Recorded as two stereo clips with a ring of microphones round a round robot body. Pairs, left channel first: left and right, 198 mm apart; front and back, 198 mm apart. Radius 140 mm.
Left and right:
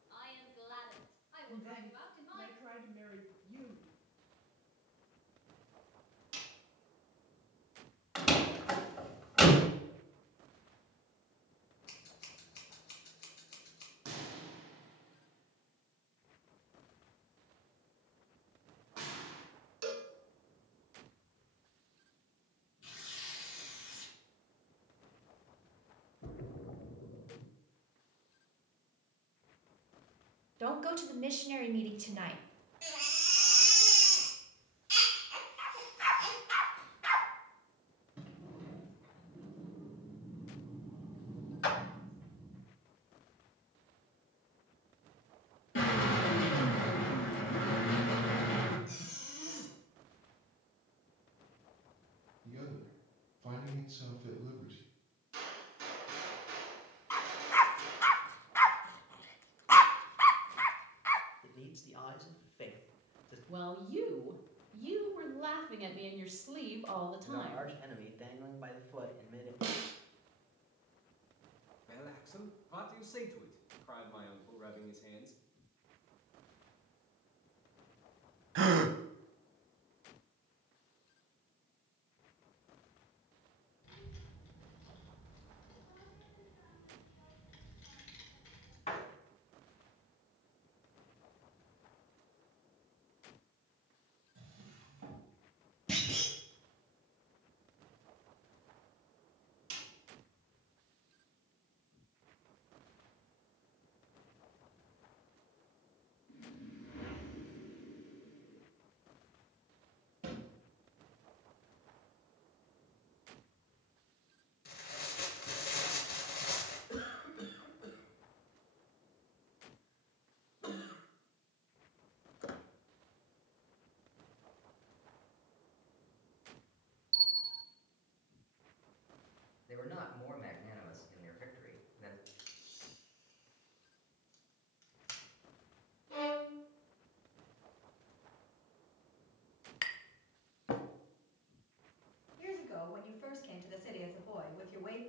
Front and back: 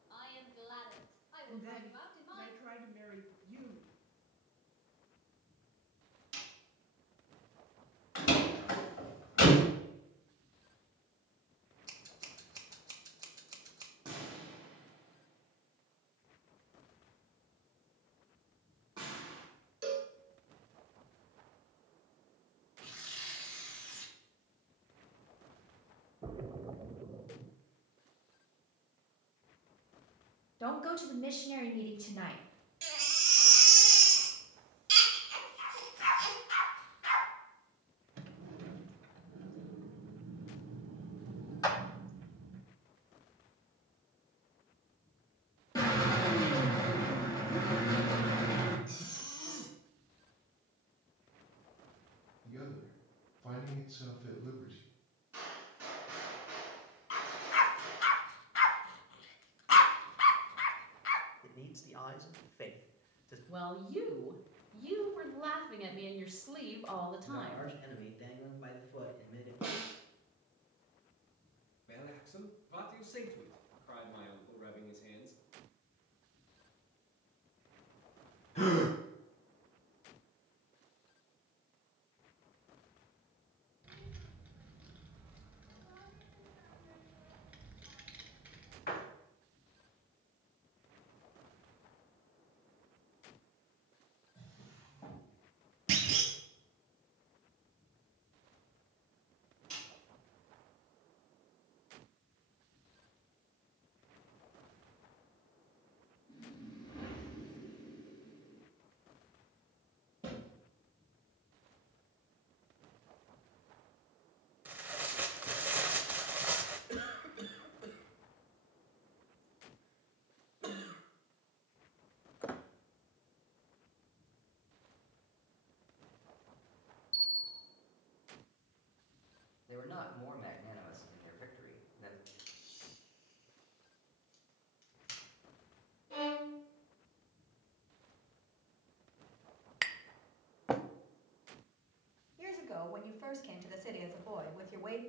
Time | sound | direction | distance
0.1 | a woman speaking | 65° left | 1.8 m
1.5 | a woman speaking | 155° right | 1.3 m
6.3 | a snare drum | 130° right | 2.5 m
8.2 | a door slam | straight ahead | 3 m
11.9 | scissors | 115° left | 1.5 m
14.1 | a pop | 105° right | 2 m
19.8 | a cowbell | 120° right | 0.7 m
22.8 | tearing paper | 85° left | 3 m
26.2 | a splash | 115° left | 0.6 m
30.6 | a woman speaking | 60° right | 1.1 m
32.8 | a baby crying | 170° right | 1.7 m
35.6 | a dog barking | 10° left | 2.5 m
38.2 | a sliding door | 175° right | 0.8 m
41.6 | a clap | 70° left | 4 m
45.8 | a drill | 70° left | 3.5 m
48.9 | a zipper | 65° left | 2 m
52.4 | a man speaking | 85° right | 1.8 m
55.3 | a gunshot | 100° right | 3 m
57.1 | a dog barking | 10° left | 0.8 m
61.4 | a man speaking | 65° left | 1.2 m
63.5 | a woman speaking | 95° right | 1.2 m
67.2 | a man speaking | 10° right | 1.9 m
69.6 | a snare drum | 95° right | 1.3 m
71.9 | a man speaking | 20° left | 2.5 m
78.5 | a gasp | 70° right | 0.7 m
83.8 | a child speaking | 100° left | 2.5 m
88.9 | a door slam | 35° left | 2.5 m
94.3 | a drawer | 80° right | 4 m
95.9 | a clunk | straight behind | 1.2 m
99.7 | a snare drum | 85° right | 4 m
106.3 | a whoosh | 65° left | 4 m
110.2 | a thud | 105° right | 3.5 m
114.7 | tearing paper | 100° left | 0.9 m
116.9 | a cough | 140° left | 1.8 m
122.4 | a squeak | 80° left | 0.7 m
127.1 | a bell | 25° right | 0.6 m
129.7 | a man speaking | 60° left | 3 m
132.3 | tape being pulled | 20° left | 2.0 m
136.1 | a violin | 45° left | 4 m
139.8 | tapping | 90° left | 0.6 m
142.4 | a woman speaking | 105° left | 2 m